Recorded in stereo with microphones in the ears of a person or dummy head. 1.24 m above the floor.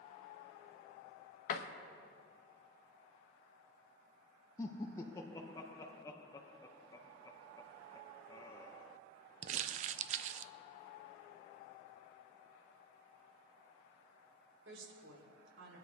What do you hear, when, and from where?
1.5 s a door slam: 50° left (ahead or behind), 1.1 m
4.6 s laughter: 15° left (ahead or behind), 0.7 m
9.4 s crumpling: 45° right (ahead or behind), 0.5 m
14.7 s a woman speaking: 90° right, 3 m